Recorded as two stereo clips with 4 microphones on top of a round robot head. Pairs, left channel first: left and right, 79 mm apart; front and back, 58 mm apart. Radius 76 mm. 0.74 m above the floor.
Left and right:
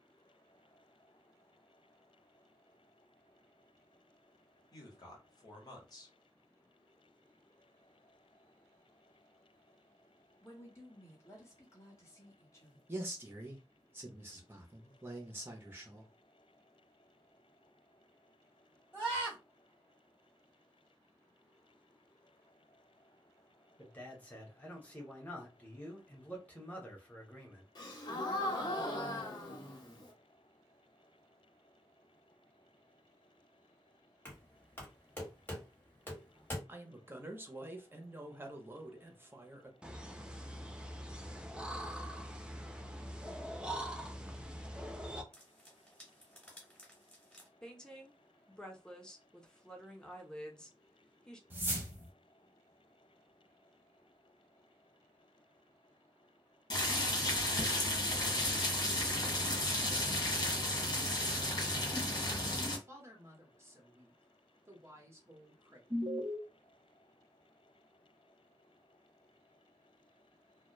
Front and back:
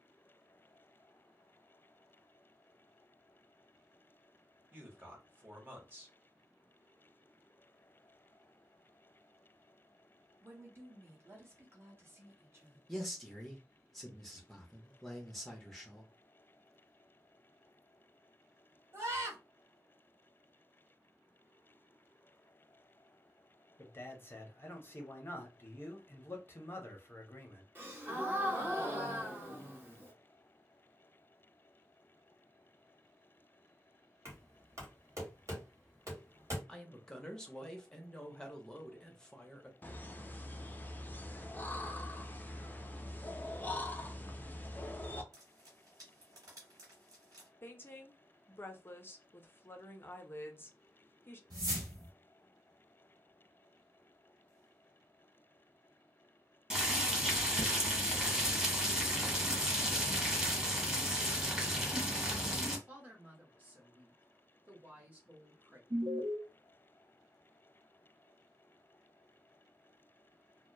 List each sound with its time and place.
4.7 s a man speaking: 125° left, 1.2 m
10.4 s a woman speaking: 140° left, 1.3 m
12.9 s a man speaking: 85° right, 0.7 m
18.9 s a scream: 160° left, 1.5 m
23.8 s a man speaking: 25° left, 0.8 m
27.8 s a gasp: 125° left, 1.0 m
34.2 s knocking: 155° left, 1.3 m
36.7 s a woman speaking: 65° right, 0.7 m
39.8 s laughter: 20° right, 0.6 m
45.3 s frying: 165° left, 1.5 m
47.6 s a woman speaking: 15° left, 0.7 m
51.5 s a whoosh: 155° right, 1.1 m
56.7 s boiling: 105° left, 1.5 m
62.9 s a woman speaking: 130° right, 0.9 m
65.9 s an alarm: 160° right, 0.8 m